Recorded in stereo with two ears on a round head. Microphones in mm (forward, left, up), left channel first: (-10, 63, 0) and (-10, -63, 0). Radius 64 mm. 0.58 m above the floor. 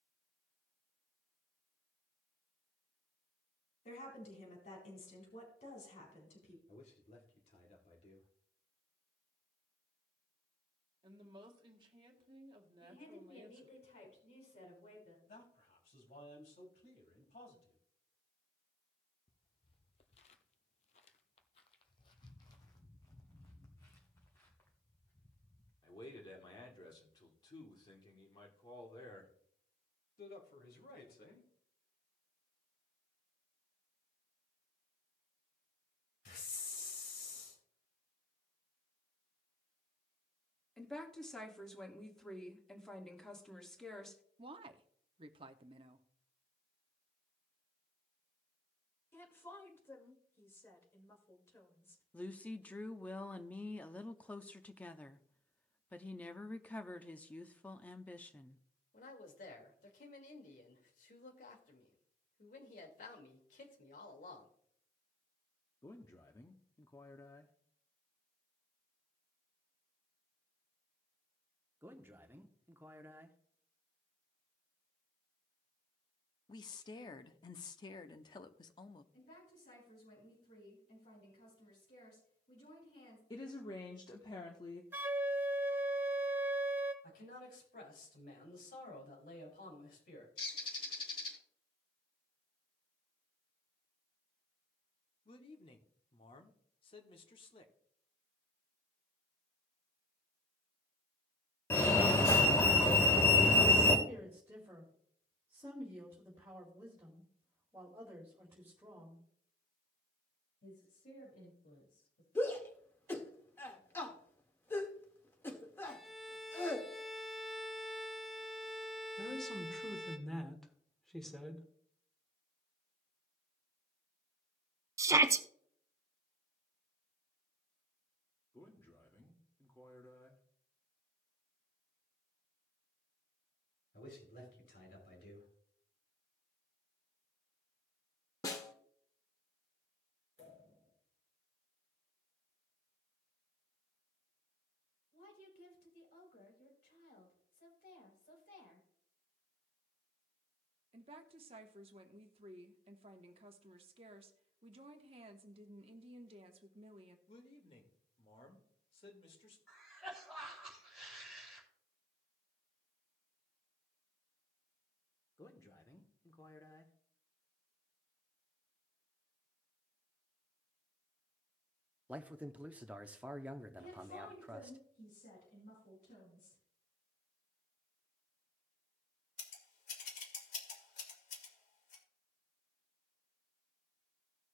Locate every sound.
3.9 s a woman speaking: 55° left (ahead or behind), 4.5 m
6.7 s a man speaking: 50° left (ahead or behind), 2 m
11.0 s a woman speaking: 35° right (ahead or behind), 1.6 m
12.8 s a woman speaking: 55° left (ahead or behind), 6.5 m
15.3 s a man speaking: 55° left (ahead or behind), 3 m
19.3 s footsteps: 30° left (ahead or behind), 1.2 m; by 25.7 s 15° left (ahead or behind), 3.5 m
25.8 s a man speaking: 35° left (ahead or behind), 2 m
30.2 s a man speaking: 75° left (ahead or behind), 2.5 m
36.2 s a hiss: 70° left (ahead or behind), 3 m
40.8 s a woman speaking: 5° left (ahead or behind), 1.4 m
44.4 s a woman speaking: 40° right (ahead or behind), 0.7 m
49.1 s a woman speaking: 20° left (ahead or behind), 2 m
52.1 s a woman speaking: 10° left (ahead or behind), 0.6 m
58.9 s a man speaking: 60° left (ahead or behind), 2 m
65.8 s a man speaking: 20° left (ahead or behind), 0.6 m
71.8 s a man speaking: 15° right (ahead or behind), 1.0 m
76.5 s a woman speaking: 30° left (ahead or behind), 0.7 m
79.1 s a woman speaking: 55° left (ahead or behind), 5 m
83.3 s a woman speaking: 30° left (ahead or behind), 1.1 m
84.9 s a flute: 15° right (ahead or behind), 0.8 m
87.0 s a man speaking: 70° left (ahead or behind), 4.5 m
90.4 s a bird: 35° left (ahead or behind), 3 m
95.2 s a man speaking: 35° left (ahead or behind), 1.1 m
101.7 s a fire alarm: 20° left (ahead or behind), 1.7 m
104.1 s a woman speaking: 15° right (ahead or behind), 2.5 m
110.6 s a woman speaking: 65° left (ahead or behind), 5 m
112.3 s a shout: 15° left (ahead or behind), 1.7 m
115.8 s a violin: centre (ahead or behind), 1.1 m
119.2 s a woman speaking: 5° left (ahead or behind), 1.5 m
125.0 s a shout: 20° right (ahead or behind), 0.6 m
128.5 s a man speaking: 20° left (ahead or behind), 2.0 m
133.9 s a man speaking: 75° left (ahead or behind), 6 m
138.4 s a snare drum: 25° left (ahead or behind), 0.9 m
140.4 s a pop: 55° left (ahead or behind), 6 m
145.1 s a woman speaking: 75° left (ahead or behind), 4 m
150.9 s a woman speaking: 40° right (ahead or behind), 1.1 m
157.3 s a man speaking: 40° left (ahead or behind), 1.8 m
159.7 s a cough: centre (ahead or behind), 2.5 m
165.4 s a man speaking: 20° left (ahead or behind), 1.2 m
172.1 s a man speaking: 10° right (ahead or behind), 0.7 m
173.8 s a woman speaking: 65° left (ahead or behind), 5 m
179.4 s scissors: 60° left (ahead or behind), 2.0 m